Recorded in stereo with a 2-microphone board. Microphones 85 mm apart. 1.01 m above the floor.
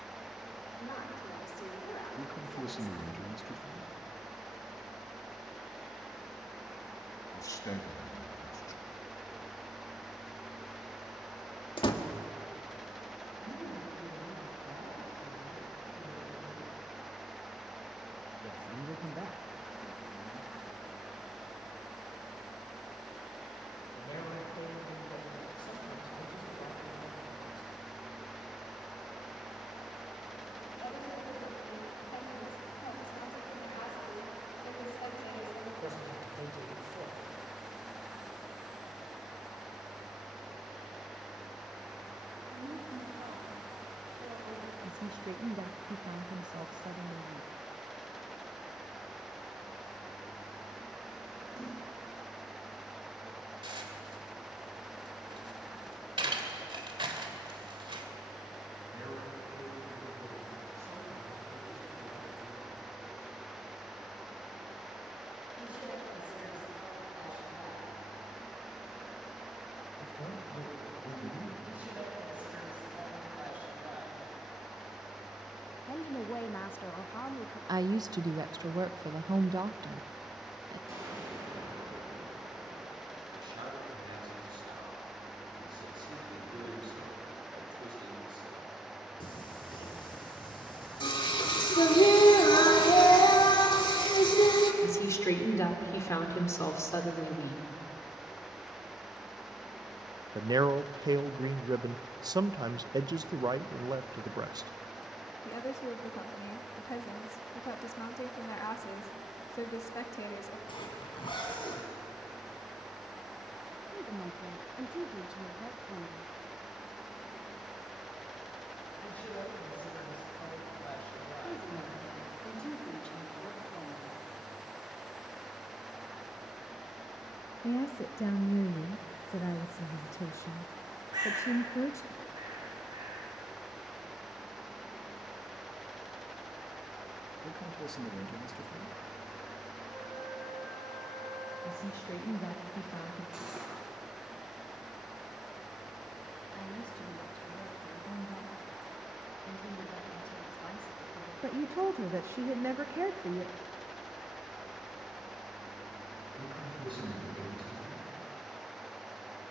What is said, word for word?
Hoe kan flessen nu in zo'n toeval? Sterker. And we'll come back. As he straightened up, he found himself suddenly weak. Send him away, master, or harm will come. I used to do extra work for the home doctor. The child demanded to stop. He said Snoopy killed himself by twisting himself. So here I am. As he straightened up, he found himself suddenly weak. The narrow, pale green ribbon sometimes edges the right and left of the breast. The others who of the company, the peasants, without dismounting from their asses, served as spectators of... Wait a moment, and do reach me that thunder. Each of them considered his own flesh and blood. Wait a moment, and do reach me that thunder. May I sit down near you? Said I with some hesitation, but she encouraged me. We'll come to us in the winter, Mister Flynn. As he straightened up, he found himself. I used to do extra work for the home doctor, and he would let me take his bicycle to work. But you told her that she had never cared for you. We'll come to us in the winter, Mister Flynn.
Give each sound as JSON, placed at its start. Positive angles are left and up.
{"t": 0.8, "sound": "a woman speaking", "side_deg": 45, "distance_m": 3.5}
{"t": 2.2, "sound": "a man speaking", "side_deg": 0, "distance_m": 1.2}
{"t": 7.3, "sound": "a man speaking", "side_deg": 45, "distance_m": 1.9}
{"t": 11.8, "sound": "a door slam", "side_deg": 80, "distance_m": 1.6}
{"t": 13.4, "sound": "a woman speaking", "side_deg": -70, "distance_m": 8.0}
{"t": 18.4, "sound": "a man speaking", "side_deg": -15, "distance_m": 0.6}
{"t": 23.9, "sound": "a man speaking", "side_deg": 65, "distance_m": 5.5}
{"t": 30.7, "sound": "a woman speaking", "side_deg": 85, "distance_m": 6.5}
{"t": 35.8, "sound": "a man speaking", "side_deg": -45, "distance_m": 4.0}
{"t": 42.5, "sound": "a woman speaking", "side_deg": -75, "distance_m": 3.0}
{"t": 44.8, "sound": "a woman speaking", "side_deg": -55, "distance_m": 0.7}
{"t": 51.5, "sound": "a splash", "side_deg": -50, "distance_m": 7.5}
{"t": 53.6, "sound": "dishes clattering", "side_deg": -80, "distance_m": 2.5}
{"t": 58.8, "sound": "a man speaking", "side_deg": -35, "distance_m": 9.0}
{"t": 65.6, "sound": "a woman speaking", "side_deg": -15, "distance_m": 9.0}
{"t": 70.0, "sound": "a man speaking", "side_deg": 60, "distance_m": 4.0}
{"t": 71.6, "sound": "a woman speaking", "side_deg": -20, "distance_m": 8.0}
{"t": 75.9, "sound": "a woman speaking", "side_deg": 25, "distance_m": 0.8}
{"t": 77.7, "sound": "a woman speaking", "side_deg": -50, "distance_m": 0.6}
{"t": 80.9, "sound": "an explosion", "side_deg": -45, "distance_m": 9.0}
{"t": 83.3, "sound": "a man speaking", "side_deg": -70, "distance_m": 4.0}
{"t": 89.2, "sound": "singing", "side_deg": 75, "distance_m": 2.5}
{"t": 94.8, "sound": "a woman speaking", "side_deg": 35, "distance_m": 2.5}
{"t": 100.3, "sound": "a man speaking", "side_deg": -50, "distance_m": 0.5}
{"t": 105.5, "sound": "a woman speaking", "side_deg": 40, "distance_m": 1.6}
{"t": 110.7, "sound": "a zipper", "side_deg": 80, "distance_m": 3.5}
{"t": 113.9, "sound": "a woman speaking", "side_deg": -10, "distance_m": 0.5}
{"t": 119.0, "sound": "a woman speaking", "side_deg": 20, "distance_m": 5.0}
{"t": 121.4, "sound": "a woman speaking", "side_deg": 15, "distance_m": 2.5}
{"t": 127.6, "sound": "a woman speaking", "side_deg": 35, "distance_m": 0.6}
{"t": 131.1, "sound": "a bird", "side_deg": -55, "distance_m": 7.0}
{"t": 137.4, "sound": "a man speaking", "side_deg": 5, "distance_m": 1.6}
{"t": 139.9, "sound": "a flute", "side_deg": -75, "distance_m": 3.0}
{"t": 141.6, "sound": "a woman speaking", "side_deg": 40, "distance_m": 1.5}
{"t": 143.3, "sound": "cutlery clinking", "side_deg": -10, "distance_m": 6.5}
{"t": 146.5, "sound": "a woman speaking", "side_deg": 15, "distance_m": 1.6}
{"t": 151.4, "sound": "a woman speaking", "side_deg": -30, "distance_m": 0.6}
{"t": 156.4, "sound": "a man speaking", "side_deg": -80, "distance_m": 7.5}